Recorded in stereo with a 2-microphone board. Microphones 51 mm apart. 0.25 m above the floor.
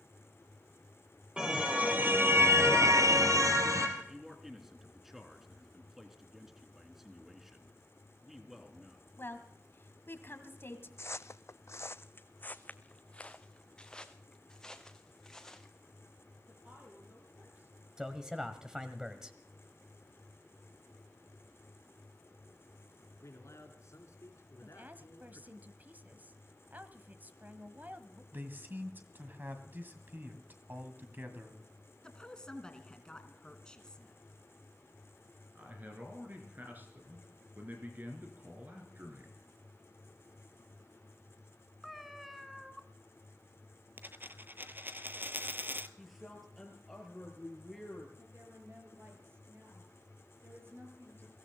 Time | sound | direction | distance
1.4 | a car horn | 15° right (ahead or behind) | 2.5 m
4.0 | a man speaking | 5° right (ahead or behind) | 3 m
9.2 | a woman speaking | 45° left (ahead or behind) | 2 m
11.0 | footsteps | 55° left (ahead or behind) | 0.5 m
16.5 | a woman speaking | 35° right (ahead or behind) | 7 m
18.0 | a man speaking | 15° right (ahead or behind) | 1.0 m
23.2 | a man speaking | 60° left (ahead or behind) | 3.5 m
24.6 | a woman speaking | 35° right (ahead or behind) | 1.2 m
28.3 | a man speaking | 40° right (ahead or behind) | 2 m
32.0 | a woman speaking | 15° left (ahead or behind) | 2.5 m
35.5 | a man speaking | 35° right (ahead or behind) | 3 m
41.8 | a cat meowing | centre (ahead or behind) | 1.0 m
44.0 | a dropped coin | 40° right (ahead or behind) | 0.7 m
46.0 | a woman speaking | centre (ahead or behind) | 5 m
48.2 | a woman speaking | 45° right (ahead or behind) | 5.5 m